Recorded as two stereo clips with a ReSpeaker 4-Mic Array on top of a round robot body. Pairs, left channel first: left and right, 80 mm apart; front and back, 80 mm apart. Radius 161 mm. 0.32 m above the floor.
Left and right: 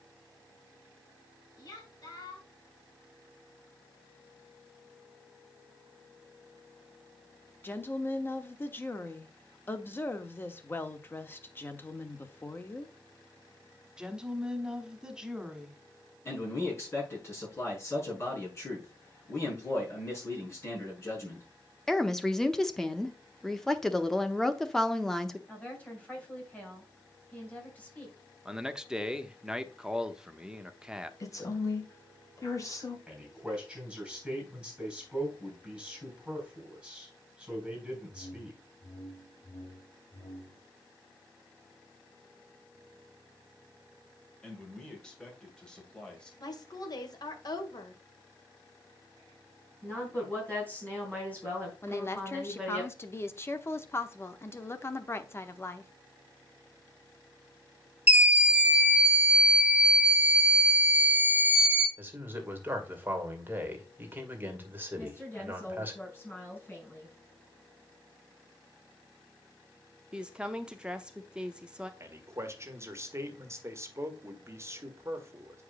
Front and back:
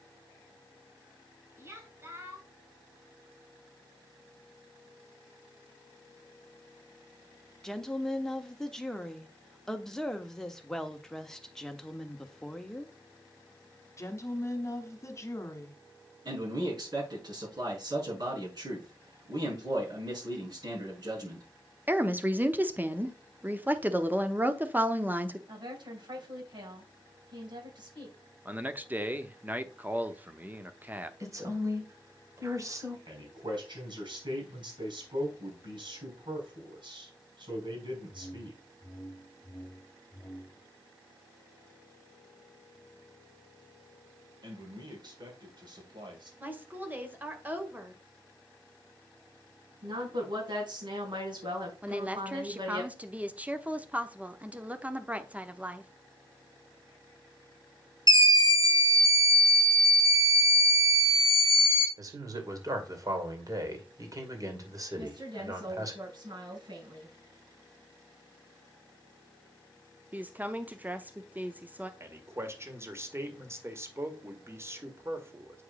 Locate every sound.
1.6 s a woman speaking: 120° left, 3 m
7.6 s a woman speaking: 75° left, 1.3 m
14.0 s a woman speaking: 15° right, 1.5 m
16.2 s a man speaking: 145° left, 5.5 m
21.9 s a woman speaking: 165° left, 1.1 m
25.5 s a woman speaking: 160° left, 3.5 m
28.4 s a man speaking: 160° right, 1.1 m
31.2 s a woman speaking: 135° left, 3.5 m
33.1 s a man speaking: 175° right, 4 m
38.1 s a whoosh: 65° left, 1.7 m
44.4 s a man speaking: 170° left, 3 m
46.4 s a woman speaking: 115° left, 1.8 m
49.8 s a woman speaking: 160° left, 4 m
51.8 s a woman speaking: 120° left, 1.2 m
58.1 s a scream: 160° right, 2.0 m
62.0 s a man speaking: 150° right, 2.5 m
65.0 s a woman speaking: 155° left, 5.5 m
70.1 s a woman speaking: 150° right, 0.9 m
72.0 s a man speaking: 135° right, 1.9 m